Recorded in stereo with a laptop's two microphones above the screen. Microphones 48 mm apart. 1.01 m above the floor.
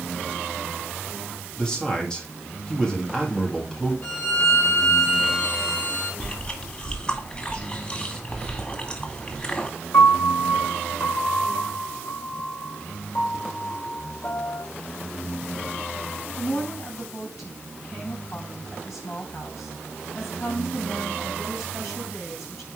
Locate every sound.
1.6 s a man speaking: 15° left (ahead or behind), 2.0 m
4.0 s a violin: 45° left (ahead or behind), 3.5 m
6.2 s chewing: 25° left (ahead or behind), 2 m
9.9 s a piano: 55° left (ahead or behind), 1.8 m
16.4 s a woman speaking: 80° left, 6 m